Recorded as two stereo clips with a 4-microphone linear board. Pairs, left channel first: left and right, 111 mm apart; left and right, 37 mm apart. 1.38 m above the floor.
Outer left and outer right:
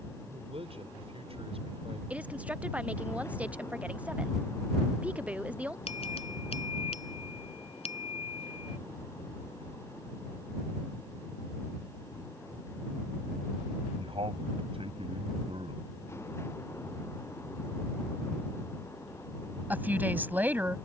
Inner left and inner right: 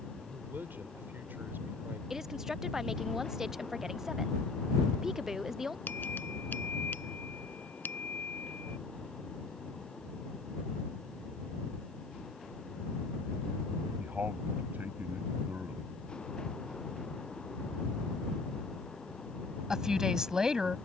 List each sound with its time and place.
0.2 s a man speaking: 65° right (ahead or behind)
2.1 s a woman speaking: 15° right (ahead or behind)
5.9 s a bell: 65° left (ahead or behind)
14.0 s a man speaking: 55° right (ahead or behind)
19.7 s a woman speaking: 15° right (ahead or behind)